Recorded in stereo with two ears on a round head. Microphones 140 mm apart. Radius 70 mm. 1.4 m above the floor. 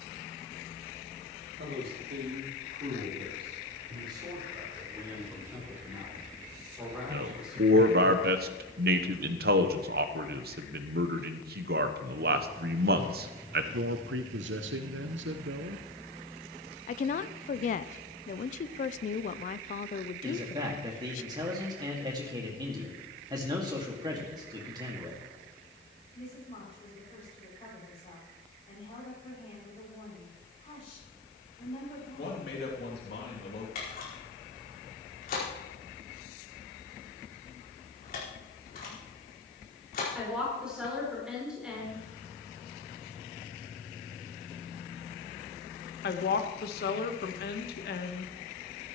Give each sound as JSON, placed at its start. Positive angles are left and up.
{"t": 1.6, "sound": "a man speaking", "side_deg": -70, "distance_m": 3.0}
{"t": 7.1, "sound": "a man speaking", "side_deg": -70, "distance_m": 1.0}
{"t": 13.7, "sound": "a man speaking", "side_deg": -90, "distance_m": 0.6}
{"t": 16.9, "sound": "a woman speaking", "side_deg": 50, "distance_m": 0.6}
{"t": 20.2, "sound": "a man speaking", "side_deg": -25, "distance_m": 2.0}
{"t": 26.1, "sound": "a woman speaking", "side_deg": 40, "distance_m": 7.0}
{"t": 32.1, "sound": "a man speaking", "side_deg": 65, "distance_m": 3.0}
{"t": 33.8, "sound": "a camera shutter", "side_deg": 55, "distance_m": 5.0}
{"t": 40.1, "sound": "a woman speaking", "side_deg": -5, "distance_m": 5.0}
{"t": 46.0, "sound": "a woman speaking", "side_deg": 65, "distance_m": 1.3}